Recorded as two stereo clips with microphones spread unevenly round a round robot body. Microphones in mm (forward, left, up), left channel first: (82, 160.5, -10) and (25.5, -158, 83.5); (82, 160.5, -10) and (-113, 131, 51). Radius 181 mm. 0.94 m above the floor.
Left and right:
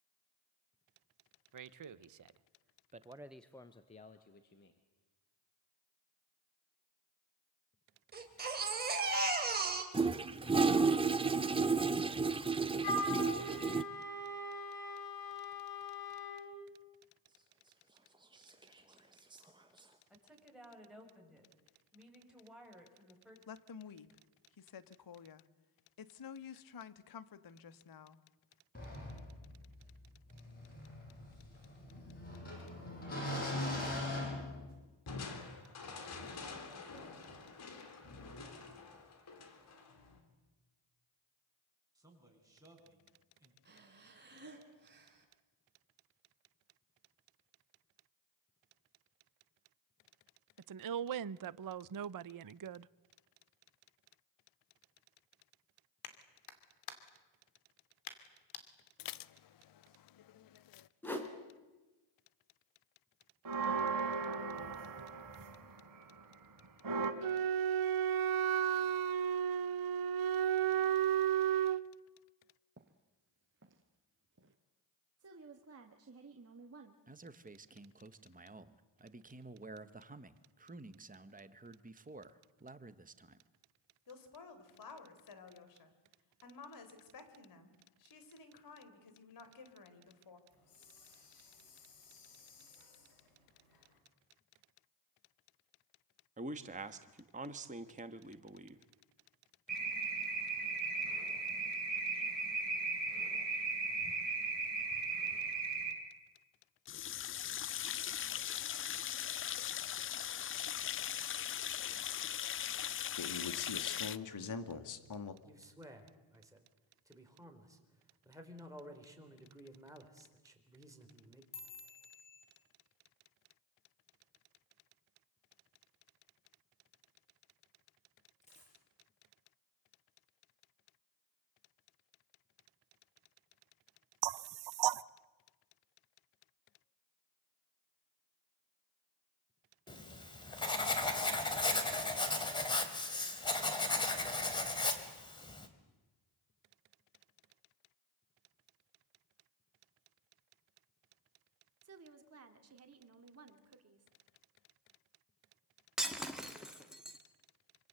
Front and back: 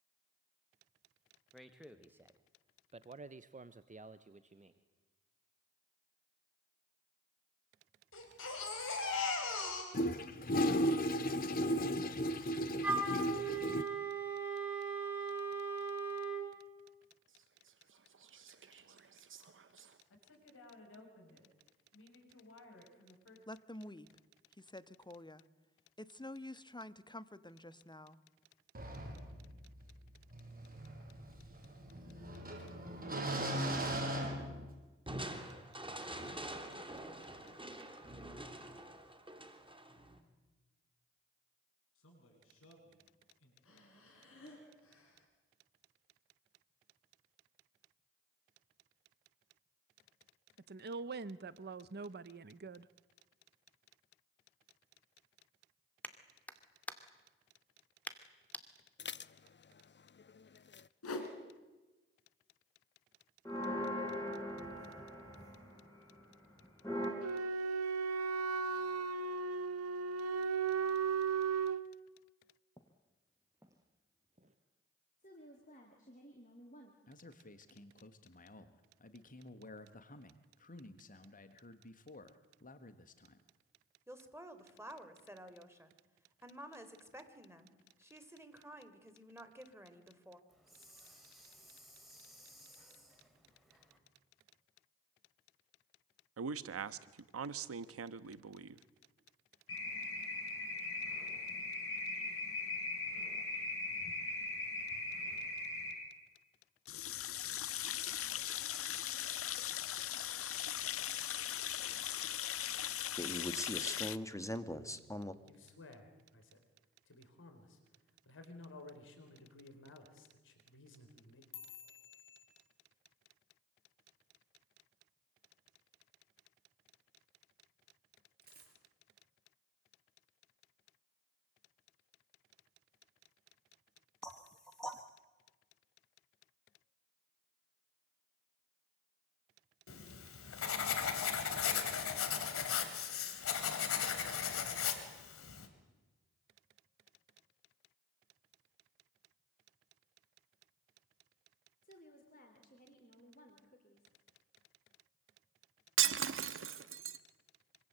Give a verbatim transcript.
Very true, he said. But what are these forms of theology which you mean? I took it out and opened it, meaning to wire it from the first... Let them weep, he said to Kolya. It's no use trying to comfort them just now. Somebody shoved me. It's an ill wind that blows nobody any good. She had eaten only one. As her face came close to my own, I became aware of the humming, crooning sound I had heard before, louder this time. You'll spoil the flowers, said Alyosha, and Mama is expecting them. She is sitting crying because you would not give her any before. I wish to ask if you honestly and candidly believe that you would see a strange resemblance on what... You swear, I said, to be harmless, but have you not already shown a degree of malice that should reasonably make... Sylvia was glad that she had eaten only one of the cookies.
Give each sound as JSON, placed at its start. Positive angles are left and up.
{"t": 1.5, "sound": "a man speaking", "azimuth_deg": -65, "distance_m": 1.2}
{"t": 8.1, "sound": "a baby crying", "azimuth_deg": -40, "distance_m": 3.0}
{"t": 9.9, "sound": "a toilet flushing", "azimuth_deg": -55, "distance_m": 0.6}
{"t": 12.8, "sound": "a flute", "azimuth_deg": 105, "distance_m": 8.5}
{"t": 17.3, "sound": "whispering", "azimuth_deg": 175, "distance_m": 1.3}
{"t": 20.1, "sound": "a woman speaking", "azimuth_deg": -10, "distance_m": 6.5}
{"t": 23.5, "sound": "a woman speaking", "azimuth_deg": 75, "distance_m": 1.4}
{"t": 28.8, "sound": "a sliding door", "azimuth_deg": 150, "distance_m": 6.5}
{"t": 35.1, "sound": "crushing", "azimuth_deg": 120, "distance_m": 3.5}
{"t": 42.0, "sound": "a man speaking", "azimuth_deg": -20, "distance_m": 7.0}
{"t": 43.6, "sound": "breathing", "azimuth_deg": -45, "distance_m": 4.0}
{"t": 50.6, "sound": "a woman speaking", "azimuth_deg": -125, "distance_m": 0.6}
{"t": 56.0, "sound": "a clap", "azimuth_deg": 90, "distance_m": 2.5}
{"t": 59.0, "sound": "dishes clattering", "azimuth_deg": 50, "distance_m": 0.8}
{"t": 61.0, "sound": "a whoosh", "azimuth_deg": -5, "distance_m": 3.0}
{"t": 63.5, "sound": "a bell", "azimuth_deg": -80, "distance_m": 2.5}
{"t": 67.2, "sound": "a flute", "azimuth_deg": -140, "distance_m": 0.6}
{"t": 72.8, "sound": "footsteps", "azimuth_deg": -80, "distance_m": 1.2}
{"t": 75.2, "sound": "a woman speaking", "azimuth_deg": -50, "distance_m": 1.9}
{"t": 77.1, "sound": "a man speaking", "azimuth_deg": -25, "distance_m": 1.3}
{"t": 84.1, "sound": "a woman speaking", "azimuth_deg": 110, "distance_m": 3.5}
{"t": 90.5, "sound": "a hiss", "azimuth_deg": 95, "distance_m": 5.5}
{"t": 96.4, "sound": "a man speaking", "azimuth_deg": -175, "distance_m": 1.1}
{"t": 99.7, "sound": "an alarm", "azimuth_deg": -10, "distance_m": 8.5}
{"t": 106.9, "sound": "a running tap", "azimuth_deg": 20, "distance_m": 0.7}
{"t": 113.2, "sound": "a man speaking", "azimuth_deg": 75, "distance_m": 2.0}
{"t": 115.4, "sound": "a man speaking", "azimuth_deg": -15, "distance_m": 4.0}
{"t": 121.5, "sound": "a chime", "azimuth_deg": 20, "distance_m": 6.5}
{"t": 128.4, "sound": "a dropped coin", "azimuth_deg": 155, "distance_m": 9.0}
{"t": 134.2, "sound": "knocking", "azimuth_deg": -75, "distance_m": 0.6}
{"t": 139.9, "sound": "writing", "azimuth_deg": 0, "distance_m": 2.5}
{"t": 151.8, "sound": "a woman speaking", "azimuth_deg": -50, "distance_m": 2.5}
{"t": 156.0, "sound": "breaking glass", "azimuth_deg": 170, "distance_m": 1.1}